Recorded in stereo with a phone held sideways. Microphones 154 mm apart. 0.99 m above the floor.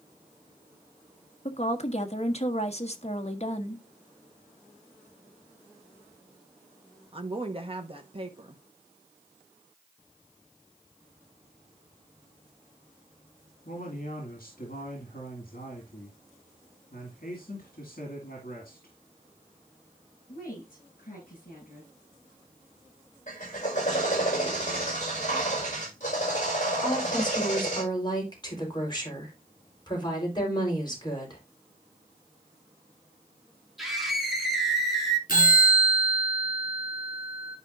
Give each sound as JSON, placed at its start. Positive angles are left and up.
{"t": 1.4, "sound": "a woman speaking", "side_deg": 45, "distance_m": 1.3}
{"t": 7.1, "sound": "a woman speaking", "side_deg": -40, "distance_m": 1.0}
{"t": 13.7, "sound": "a man speaking", "side_deg": 70, "distance_m": 2.5}
{"t": 20.3, "sound": "a woman speaking", "side_deg": 65, "distance_m": 8.5}
{"t": 23.3, "sound": "a drill", "side_deg": 50, "distance_m": 4.5}
{"t": 26.8, "sound": "a woman speaking", "side_deg": 30, "distance_m": 4.5}
{"t": 33.8, "sound": "a scream", "side_deg": 0, "distance_m": 2.5}
{"t": 35.3, "sound": "a bell", "side_deg": 70, "distance_m": 3.5}